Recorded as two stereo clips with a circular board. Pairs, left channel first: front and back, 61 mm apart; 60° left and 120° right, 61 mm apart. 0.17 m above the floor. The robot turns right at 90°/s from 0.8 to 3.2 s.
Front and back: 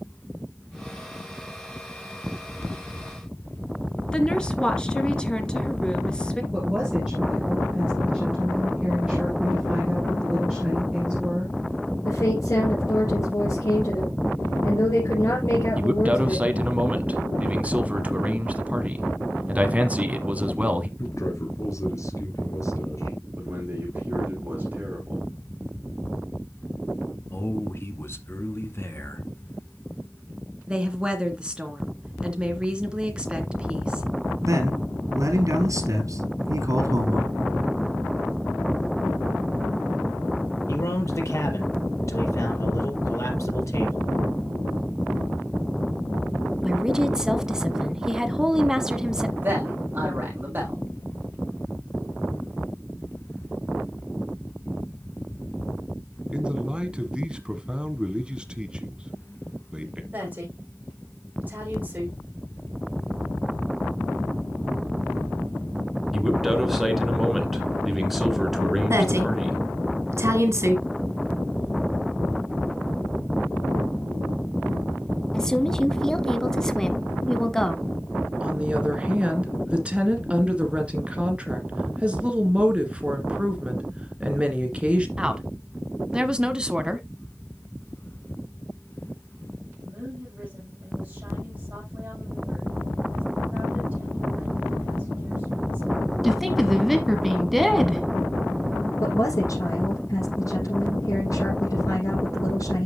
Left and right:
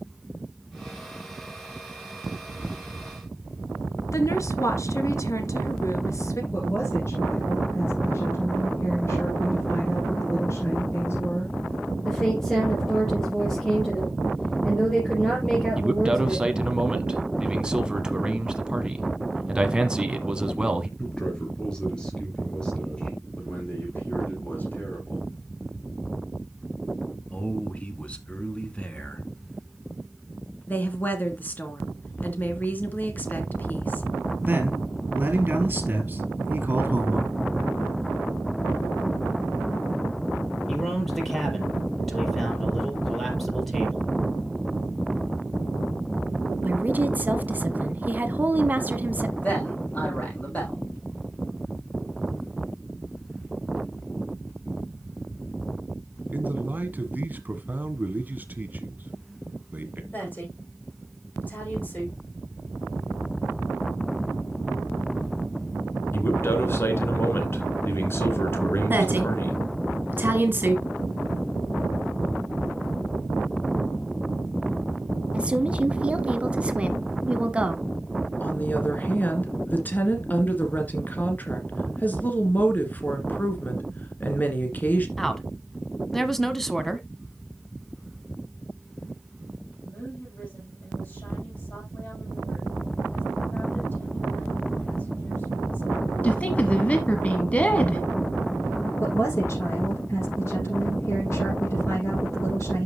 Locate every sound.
4.1 s a woman speaking: 70° left, 2 m
6.5 s a woman speaking: 105° left, 3 m
12.1 s a woman speaking: 20° right, 4 m
15.8 s a man speaking: 175° right, 1.0 m
21.0 s a man speaking: 15° right, 3.5 m
23.4 s a man speaking: 120° left, 7.5 m
27.3 s a man speaking: straight ahead, 1.8 m
30.7 s a woman speaking: 110° left, 2 m
34.4 s a man speaking: 175° right, 3 m
40.7 s a man speaking: 30° right, 4.5 m
46.6 s a woman speaking: 115° right, 1.1 m
49.4 s a man speaking: 125° left, 7.5 m
56.3 s a man speaking: 125° right, 1.2 m
60.1 s a woman speaking: 120° left, 7.5 m
66.1 s a man speaking: 90° left, 2.5 m
68.9 s a woman speaking: 165° right, 3 m
75.3 s a woman speaking: 75° right, 1.1 m
78.4 s a woman speaking: 115° left, 2 m
85.2 s a woman speaking: 135° left, 1.0 m
89.8 s a woman speaking: 120° left, 7 m
96.2 s a woman speaking: 95° left, 1.1 m
99.0 s a woman speaking: 10° left, 4.5 m